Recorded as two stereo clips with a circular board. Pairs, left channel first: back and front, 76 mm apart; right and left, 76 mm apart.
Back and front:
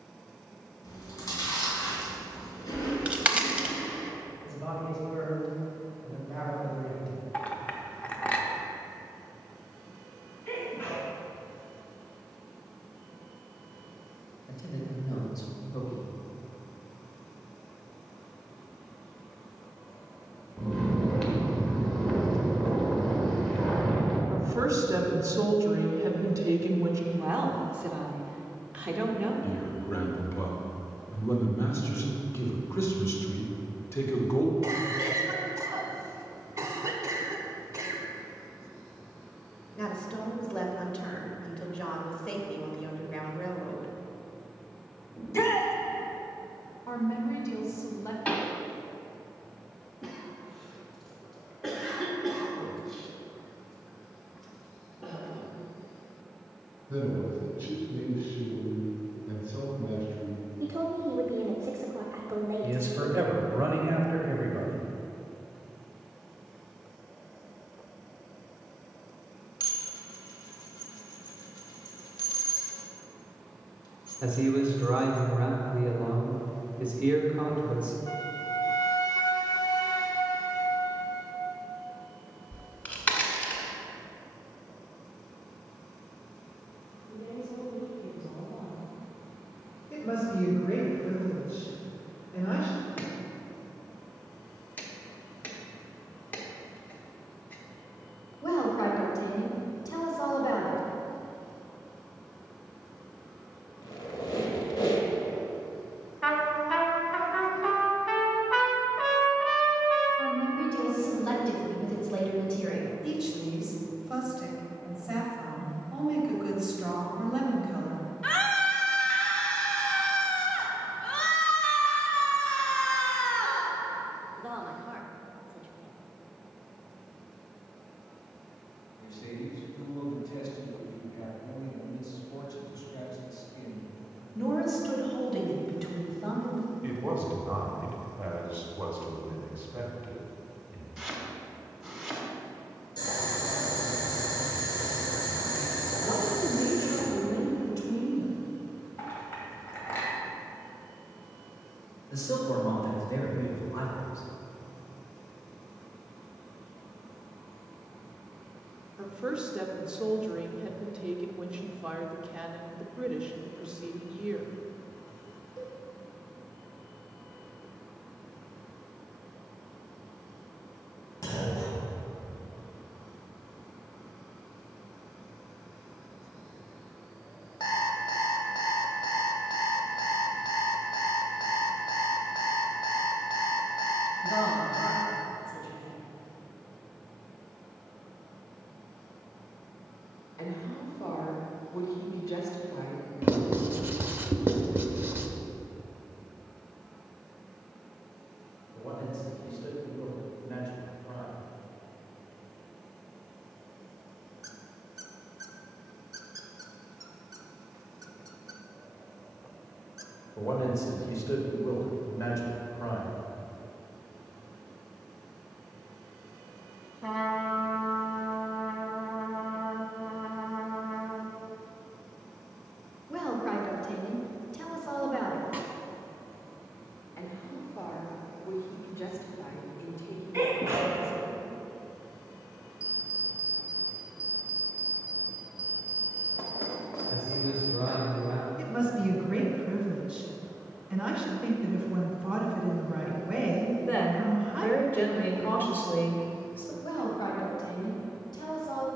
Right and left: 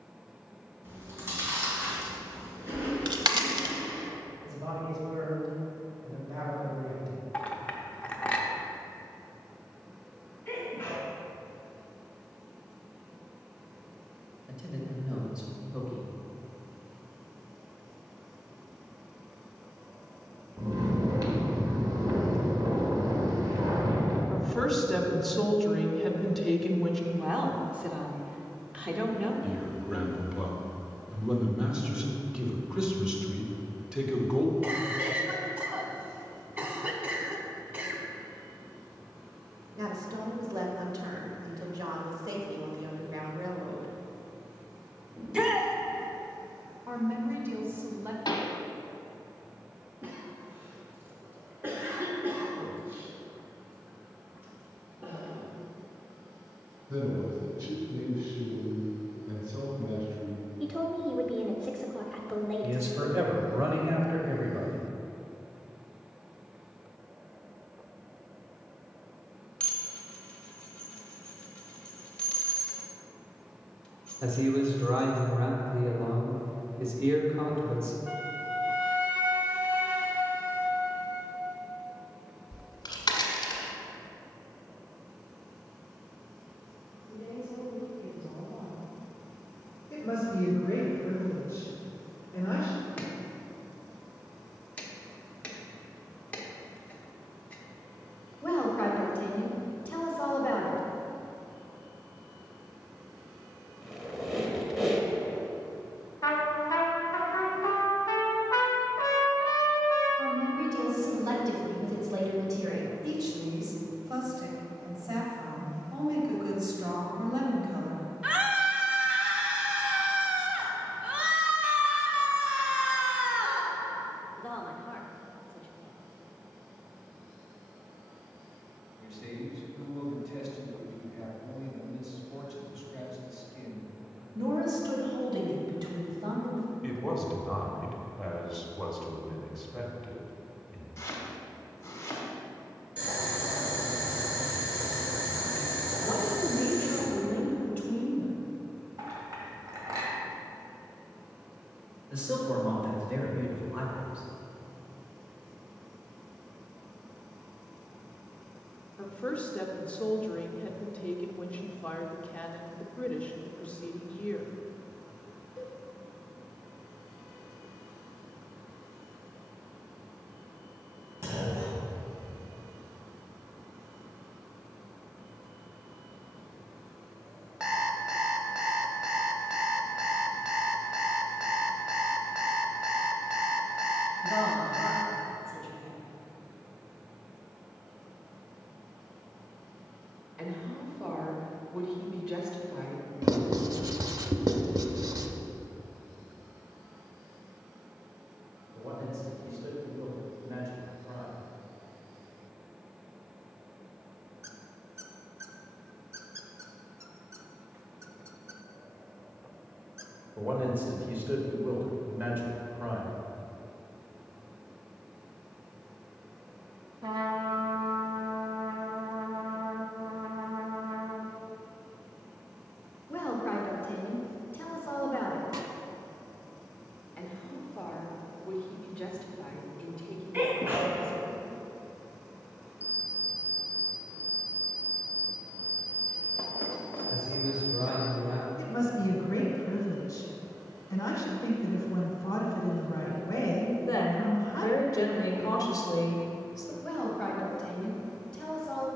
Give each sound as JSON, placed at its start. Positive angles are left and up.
{"t": 0.8, "sound": "chewing", "azimuth_deg": 145, "distance_m": 2.5}
{"t": 2.7, "sound": "a crack", "azimuth_deg": 70, "distance_m": 0.8}
{"t": 4.4, "sound": "a man speaking", "azimuth_deg": 95, "distance_m": 3.0}
{"t": 7.3, "sound": "a clink", "azimuth_deg": -140, "distance_m": 0.7}
{"t": 10.4, "sound": "a sneeze", "azimuth_deg": -140, "distance_m": 1.4}
{"t": 14.5, "sound": "a man speaking", "azimuth_deg": 165, "distance_m": 1.7}
{"t": 20.6, "sound": "snoring", "azimuth_deg": 100, "distance_m": 1.3}
{"t": 24.3, "sound": "a woman speaking", "azimuth_deg": -5, "distance_m": 1.0}
{"t": 27.1, "sound": "a woman speaking", "azimuth_deg": 45, "distance_m": 1.0}
{"t": 29.4, "sound": "a man speaking", "azimuth_deg": 160, "distance_m": 1.1}
{"t": 34.6, "sound": "a cough", "azimuth_deg": 30, "distance_m": 1.5}
{"t": 39.8, "sound": "a woman speaking", "azimuth_deg": 105, "distance_m": 1.4}
{"t": 45.2, "sound": "a shout", "azimuth_deg": 160, "distance_m": 1.1}
{"t": 46.9, "sound": "a woman speaking", "azimuth_deg": 140, "distance_m": 1.3}
{"t": 48.2, "sound": "a pop", "azimuth_deg": -110, "distance_m": 0.9}
{"t": 50.0, "sound": "a cough", "azimuth_deg": 95, "distance_m": 0.9}
{"t": 56.9, "sound": "a man speaking", "azimuth_deg": 65, "distance_m": 2.5}
{"t": 60.6, "sound": "a woman speaking", "azimuth_deg": 25, "distance_m": 0.8}
{"t": 62.6, "sound": "a man speaking", "azimuth_deg": 45, "distance_m": 1.5}
{"t": 69.6, "sound": "dishes clattering", "azimuth_deg": -165, "distance_m": 1.1}
{"t": 74.2, "sound": "a man speaking", "azimuth_deg": 60, "distance_m": 1.3}
{"t": 78.1, "sound": "a flute", "azimuth_deg": 155, "distance_m": 0.7}
{"t": 82.5, "sound": "a crack", "azimuth_deg": -110, "distance_m": 1.2}
{"t": 87.1, "sound": "a woman speaking", "azimuth_deg": -175, "distance_m": 1.9}
{"t": 89.9, "sound": "a woman speaking", "azimuth_deg": -135, "distance_m": 1.7}
{"t": 93.0, "sound": "chopping", "azimuth_deg": -145, "distance_m": 1.0}
{"t": 98.4, "sound": "a woman speaking", "azimuth_deg": -155, "distance_m": 1.6}
{"t": 103.8, "sound": "a squeak", "azimuth_deg": 175, "distance_m": 1.2}
{"t": 106.2, "sound": "a trumpet", "azimuth_deg": -100, "distance_m": 1.7}
{"t": 110.2, "sound": "a woman speaking", "azimuth_deg": 110, "distance_m": 2.0}
{"t": 113.0, "sound": "a woman speaking", "azimuth_deg": 80, "distance_m": 2.0}
{"t": 118.2, "sound": "a scream", "azimuth_deg": 135, "distance_m": 0.9}
{"t": 124.4, "sound": "a woman speaking", "azimuth_deg": -45, "distance_m": 0.8}
{"t": 129.0, "sound": "a man speaking", "azimuth_deg": 180, "distance_m": 2.0}
{"t": 134.3, "sound": "a woman speaking", "azimuth_deg": 90, "distance_m": 2.0}
{"t": 136.8, "sound": "a man speaking", "azimuth_deg": 10, "distance_m": 1.2}
{"t": 141.0, "sound": "chopping", "azimuth_deg": -85, "distance_m": 1.2}
{"t": 143.0, "sound": "boiling", "azimuth_deg": 165, "distance_m": 3.0}
{"t": 146.0, "sound": "a woman speaking", "azimuth_deg": -155, "distance_m": 1.8}
{"t": 149.0, "sound": "a clink", "azimuth_deg": 125, "distance_m": 1.5}
{"t": 152.1, "sound": "a man speaking", "azimuth_deg": 160, "distance_m": 2.0}
{"t": 159.0, "sound": "a woman speaking", "azimuth_deg": -55, "distance_m": 0.7}
{"t": 165.6, "sound": "a cowbell", "azimuth_deg": 175, "distance_m": 2.5}
{"t": 171.2, "sound": "a clunk", "azimuth_deg": 140, "distance_m": 2.5}
{"t": 177.6, "sound": "an alarm clock", "azimuth_deg": 170, "distance_m": 0.8}
{"t": 184.2, "sound": "a woman speaking", "azimuth_deg": 180, "distance_m": 2.5}
{"t": 190.4, "sound": "a woman speaking", "azimuth_deg": 165, "distance_m": 1.6}
{"t": 193.2, "sound": "writing", "azimuth_deg": 60, "distance_m": 0.5}
{"t": 198.8, "sound": "a man speaking", "azimuth_deg": 115, "distance_m": 2.0}
{"t": 204.4, "sound": "a squeak", "azimuth_deg": 40, "distance_m": 0.6}
{"t": 210.4, "sound": "a man speaking", "azimuth_deg": 150, "distance_m": 1.4}
{"t": 217.0, "sound": "a trumpet", "azimuth_deg": 85, "distance_m": 1.0}
{"t": 223.1, "sound": "a woman speaking", "azimuth_deg": -100, "distance_m": 1.2}
{"t": 225.5, "sound": "a snare drum", "azimuth_deg": 65, "distance_m": 0.7}
{"t": 227.2, "sound": "a woman speaking", "azimuth_deg": -155, "distance_m": 1.3}
{"t": 230.3, "sound": "a sneeze", "azimuth_deg": 35, "distance_m": 1.4}
{"t": 232.8, "sound": "an alarm clock", "azimuth_deg": -145, "distance_m": 1.1}
{"t": 237.1, "sound": "a man speaking", "azimuth_deg": 75, "distance_m": 1.3}
{"t": 238.6, "sound": "a woman speaking", "azimuth_deg": -70, "distance_m": 1.1}
{"t": 243.9, "sound": "a woman speaking", "azimuth_deg": -120, "distance_m": 1.5}
{"t": 246.8, "sound": "a woman speaking", "azimuth_deg": -170, "distance_m": 2.0}